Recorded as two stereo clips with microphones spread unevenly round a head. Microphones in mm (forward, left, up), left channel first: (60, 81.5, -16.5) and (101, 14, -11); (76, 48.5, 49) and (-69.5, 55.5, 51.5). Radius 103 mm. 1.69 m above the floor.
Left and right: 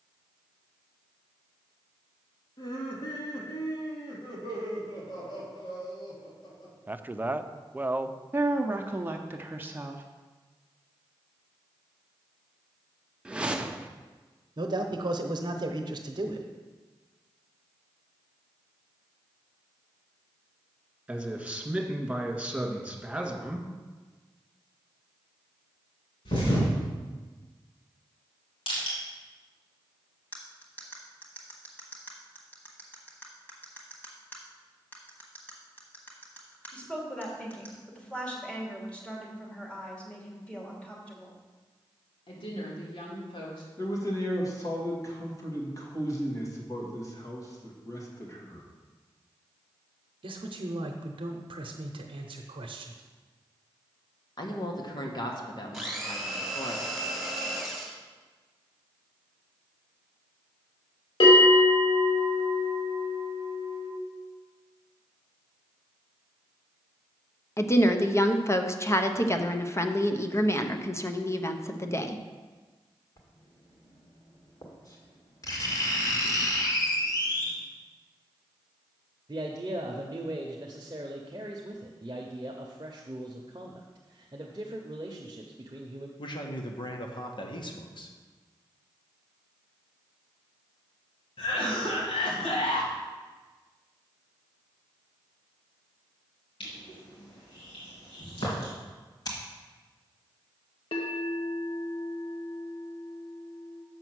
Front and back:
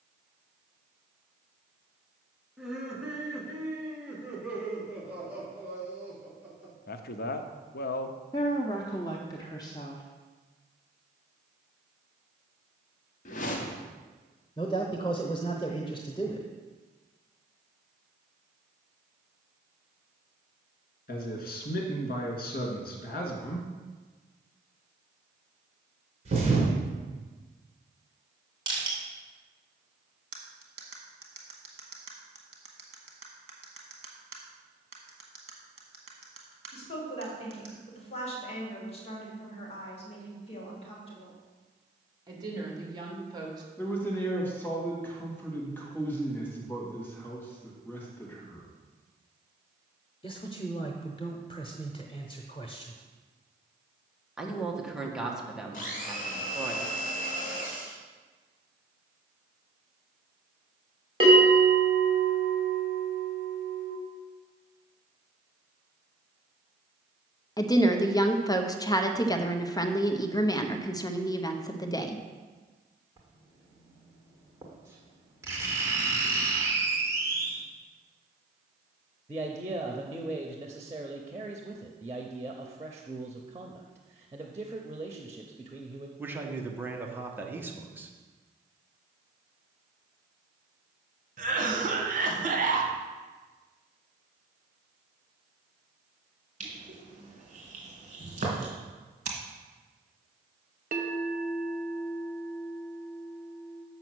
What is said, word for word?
After that, well, Sarah recollected herself. No doubt because it was not their interest to do it. as if smitten by a sudden spasm. He spoke without thinking, but the flash of anger which darted from her eyes made him feel uncomfortable. There was an air of solid comfort and coziness about this house that rested her. Guess what you like, but don't press me to answer questions. I know all the current gossip about Mister Hadley in Florida. At dinner, the young folks chatted together in a friendly and eager manner concerning the events of the day. The idea of a new age necessarily carries with it the idea of fresh rules of conduct and of different relationships between human. Wish I knew the brand of hop that he smokes.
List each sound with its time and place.
2.6 s laughter: 90° left, 2.5 m; by 6.8 s 100° left, 5 m
6.9 s a man speaking: 10° left, 0.6 m
8.3 s a woman speaking: 55° right, 0.6 m
13.2 s a whoosh: 10° left, 0.7 m
14.6 s a man speaking: 70° right, 0.8 m
21.1 s a man speaking: 15° left, 1.9 m
26.2 s a thud: 135° left, 3.5 m
28.7 s crushing: 120° left, 2.5 m
30.3 s cutlery clinking: straight behind, 1.1 m
36.7 s a woman speaking: 45° left, 2.5 m
42.3 s a woman speaking: 115° left, 2.5 m
43.8 s a man speaking: 75° left, 2.5 m
50.2 s a man speaking: 70° right, 0.7 m
54.4 s a man speaking: 90° left, 1.5 m
55.7 s a blender: 30° left, 2 m
61.2 s a bell: 125° left, 3 m
67.6 s a woman speaking: 65° left, 0.9 m
73.2 s writing: 115° left, 1.7 m
79.3 s a man speaking: 105° right, 0.5 m
86.2 s a man speaking: 100° left, 1.2 m
91.4 s a cough: 150° left, 1.5 m
96.6 s crushing: 140° left, 2.5 m
99.2 s scissors: 155° left, 1.3 m
100.9 s a bell: 150° left, 1.1 m